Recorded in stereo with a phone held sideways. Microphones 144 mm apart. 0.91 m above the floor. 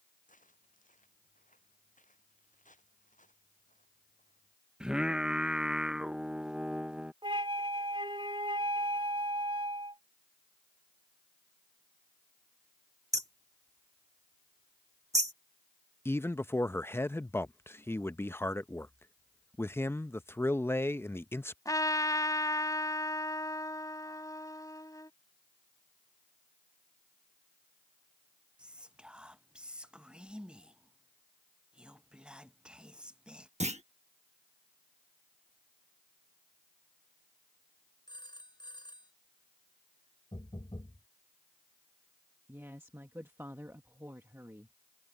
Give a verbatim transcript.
Even before her head had bumped, he would be hard at work. With him, the thrill lay in the ins- Stop screaming. Your blood tastes bitter. Yes, my good father abhorred hurry.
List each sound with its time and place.
0.3 s footsteps: 65° left (ahead or behind); by 4.5 s 60° left (ahead or behind)
4.8 s singing: 5° right (ahead or behind)
7.2 s a flute: 35° right (ahead or behind)
13.1 s hammering: 25° right (ahead or behind)
16.1 s a man speaking: 15° left (ahead or behind)
21.6 s a trumpet: 25° left (ahead or behind)
28.6 s whispering: 5° right (ahead or behind)
33.6 s a clunk: 50° right (ahead or behind)
38.1 s a phone ringing: 30° left (ahead or behind)
40.3 s knocking: 35° left (ahead or behind)
42.5 s a woman speaking: 15° right (ahead or behind)